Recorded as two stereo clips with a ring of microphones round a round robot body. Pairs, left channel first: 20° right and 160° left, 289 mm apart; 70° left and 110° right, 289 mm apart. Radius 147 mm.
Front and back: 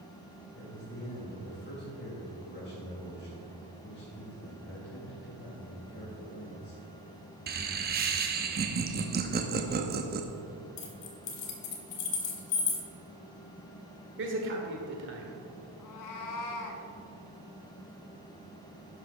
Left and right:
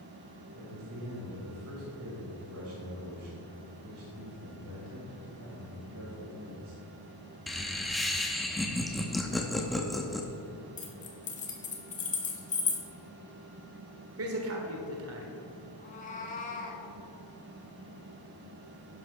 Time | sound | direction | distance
0.6 | a man speaking | 75° right | 3.5 m
7.5 | laughter | 155° left | 0.9 m
10.8 | keys jangling | 5° left | 1.6 m
14.2 | a man speaking | 155° right | 1.7 m
15.8 | a cat meowing | 5° left | 1.4 m